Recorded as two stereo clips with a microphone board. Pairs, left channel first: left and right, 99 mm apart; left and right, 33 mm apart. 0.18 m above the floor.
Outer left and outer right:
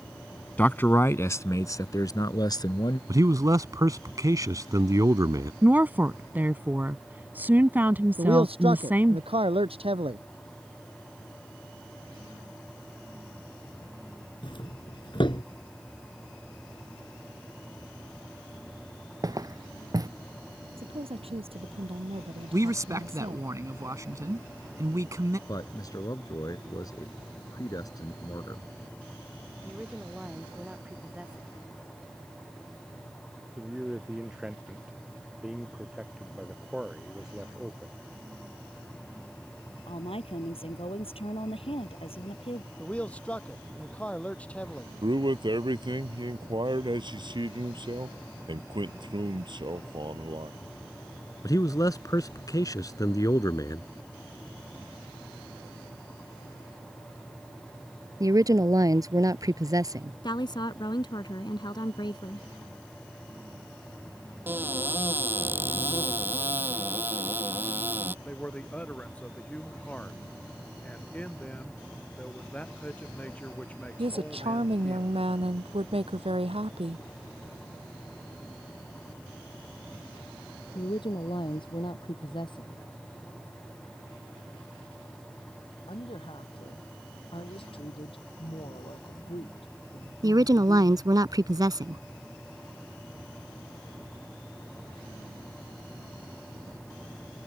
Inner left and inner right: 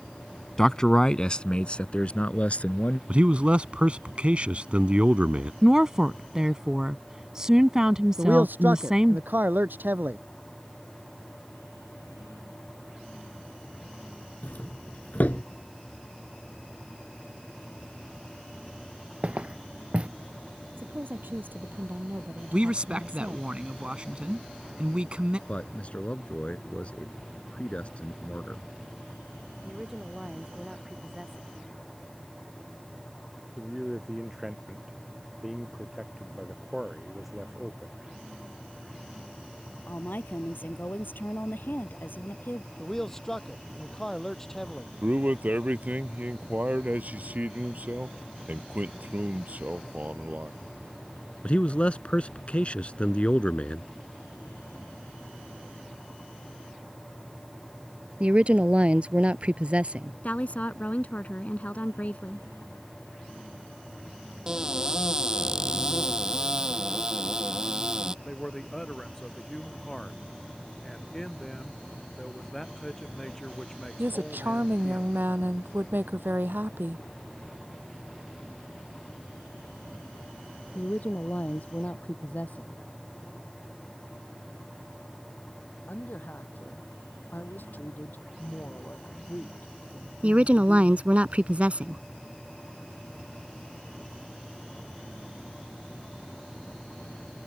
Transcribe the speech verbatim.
Doctor Wright estimates that there's not less than one. But he was less perspicacious than the older man. Norfolk, therefore, soon found himself the in the same... And the car lurched heavily. Suppose I choose to depend on nobody. We respect that warning of Washington, and we commit... But Mister Lovejoy was a predestined martyr. The original lines were not prepossessing. The rear of the entrenchment, being protected by the quarry, was left open. All my comings and goings turn on the head as on a pig. The wheels struck it, and the car lurched heavily. Through with everything, he inquired as he seated himself, and Quint threw himself on the rock. But he was less perspicacious than the older man. The original lines were not prepossessing. Sally saw it rowing toward her and held on bravely. They were the utterance of the human heart, and in them there was that touch of nature which makes... He was a charming young man and would make her very happy. The original lines were not prepossessing. Under Hafter, I was treated more or less weak. The original lines were not prepossessing.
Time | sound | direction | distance
0.6 | a man speaking | 15° left (ahead or behind) | ?
3.1 | a man speaking | 35° right (ahead or behind) | ?
5.6 | a woman speaking | 20° right (ahead or behind) | ?
8.2 | a man speaking | 70° right (ahead or behind) | ?
14.4 | a doorbell | 55° left (ahead or behind) | ?
19.2 | footsteps | 40° right (ahead or behind) | ?
20.8 | a woman speaking | 75° right (ahead or behind) | ?
22.5 | a man speaking | 35° right (ahead or behind) | ?
25.5 | a man speaking | 40° left (ahead or behind) | ?
29.6 | a woman speaking | 10° right (ahead or behind) | ?
33.6 | a man speaking | 5° right (ahead or behind) | ?
39.9 | a woman speaking | 75° left (ahead or behind) | ?
42.8 | a man speaking | 15° left (ahead or behind) | ?
45.0 | a man speaking | 50° right (ahead or behind) | ?
51.4 | a man speaking | 35° left (ahead or behind) | ?
58.2 | a woman speaking | 40° right (ahead or behind) | ?
60.2 | a woman speaking | 50° left (ahead or behind) | ?
64.5 | a cupboard door | 20° right (ahead or behind) | ?
68.2 | a man speaking | 15° left (ahead or behind) | ?
74.0 | a woman speaking | 75° right (ahead or behind) | ?
80.8 | a woman speaking | 55° left (ahead or behind) | ?
85.9 | a woman speaking | 65° left (ahead or behind) | ?
90.2 | a woman speaking | 40° right (ahead or behind) | ?